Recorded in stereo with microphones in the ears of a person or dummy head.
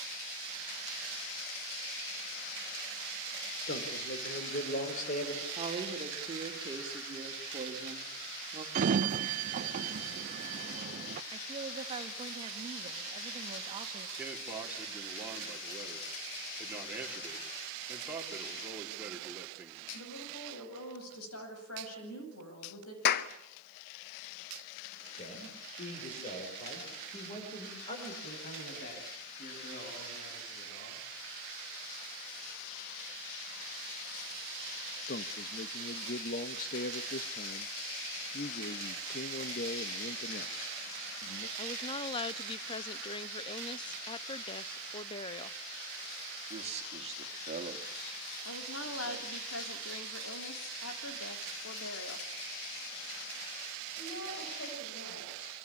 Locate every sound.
3.7 s a man speaking: 50° left (ahead or behind), 4.5 m; by 5.4 s 40° left (ahead or behind), 5.5 m
5.5 s a woman speaking: 30° right (ahead or behind), 3 m
8.8 s a sliding door: 45° right (ahead or behind), 1.0 m
11.3 s a woman speaking: 30° right (ahead or behind), 2.5 m
14.2 s a man speaking: 5° right (ahead or behind), 4 m
19.9 s a woman speaking: 80° left, 8.5 m
23.1 s a clap: 55° left (ahead or behind), 0.9 m
25.2 s a man speaking: 40° left (ahead or behind), 6 m
28.2 s a man speaking: 55° left (ahead or behind), 7.5 m
35.1 s a man speaking: 50° left (ahead or behind), 1.2 m
41.6 s a woman speaking: 25° left (ahead or behind), 0.6 m
46.5 s a man speaking: 40° right (ahead or behind), 3 m
48.5 s a woman speaking: 80° left, 3 m
54.0 s a woman speaking: 70° left (ahead or behind), 7 m